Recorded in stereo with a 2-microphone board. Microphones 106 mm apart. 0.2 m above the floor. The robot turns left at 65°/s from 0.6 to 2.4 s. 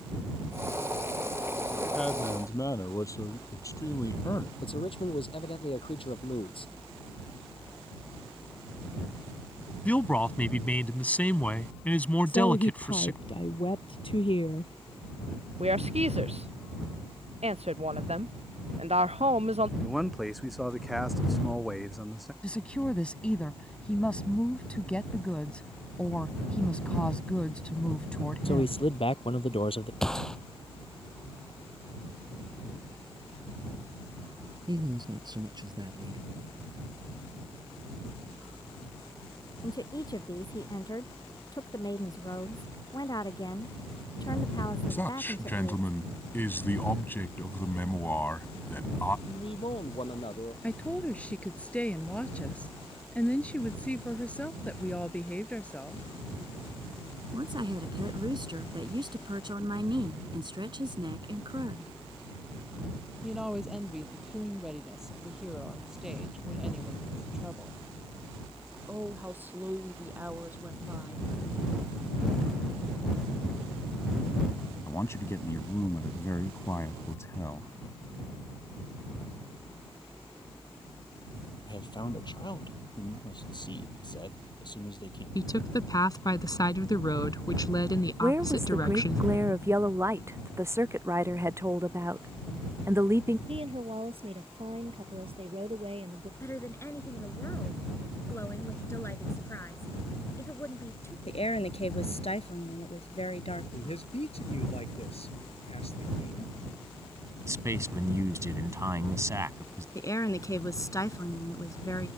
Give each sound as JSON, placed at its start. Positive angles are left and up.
{"t": 1.9, "sound": "a man speaking", "side_deg": 5}
{"t": 4.6, "sound": "a man speaking", "side_deg": 55}
{"t": 9.8, "sound": "a man speaking", "side_deg": 15}
{"t": 12.3, "sound": "a woman speaking", "side_deg": 55}
{"t": 15.6, "sound": "a woman speaking", "side_deg": -80}
{"t": 19.8, "sound": "a man speaking", "side_deg": 0}
{"t": 22.4, "sound": "a woman speaking", "side_deg": 10}
{"t": 28.4, "sound": "a man speaking", "side_deg": 60}
{"t": 30.0, "sound": "a gunshot", "side_deg": 5}
{"t": 34.7, "sound": "a man speaking", "side_deg": -40}
{"t": 39.6, "sound": "a woman speaking", "side_deg": 35}
{"t": 44.9, "sound": "a man speaking", "side_deg": 20}
{"t": 49.3, "sound": "a man speaking", "side_deg": 55}
{"t": 50.6, "sound": "a woman speaking", "side_deg": 10}
{"t": 57.3, "sound": "a woman speaking", "side_deg": -50}
{"t": 63.2, "sound": "a woman speaking", "side_deg": -5}
{"t": 68.9, "sound": "a woman speaking", "side_deg": -15}
{"t": 74.9, "sound": "a man speaking", "side_deg": 25}
{"t": 81.7, "sound": "a man speaking", "side_deg": 45}
{"t": 85.3, "sound": "a woman speaking", "side_deg": 40}
{"t": 88.2, "sound": "a woman speaking", "side_deg": -25}
{"t": 93.5, "sound": "a woman speaking", "side_deg": -65}
{"t": 96.4, "sound": "a woman speaking", "side_deg": 25}
{"t": 101.3, "sound": "a woman speaking", "side_deg": 70}
{"t": 103.7, "sound": "a man speaking", "side_deg": 70}
{"t": 107.5, "sound": "a man speaking", "side_deg": -30}
{"t": 110.0, "sound": "a woman speaking", "side_deg": 30}